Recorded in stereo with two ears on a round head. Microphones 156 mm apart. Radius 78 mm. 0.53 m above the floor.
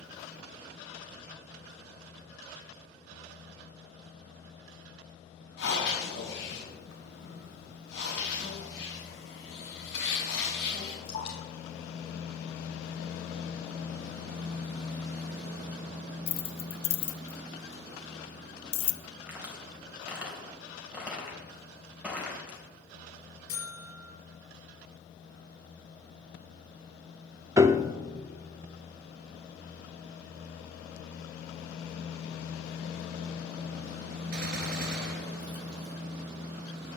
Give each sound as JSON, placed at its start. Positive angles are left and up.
{"t": 5.6, "sound": "breathing", "side_deg": 75, "distance_m": 5.5}
{"t": 11.1, "sound": "dripping", "side_deg": 35, "distance_m": 5.0}
{"t": 16.3, "sound": "keys jangling", "side_deg": 35, "distance_m": 0.6}
{"t": 19.2, "sound": "a crack", "side_deg": -5, "distance_m": 3.0}
{"t": 23.5, "sound": "a buzzer", "side_deg": 80, "distance_m": 6.0}
{"t": 27.6, "sound": "a piano", "side_deg": -15, "distance_m": 0.5}
{"t": 34.3, "sound": "a gunshot", "side_deg": -60, "distance_m": 1.6}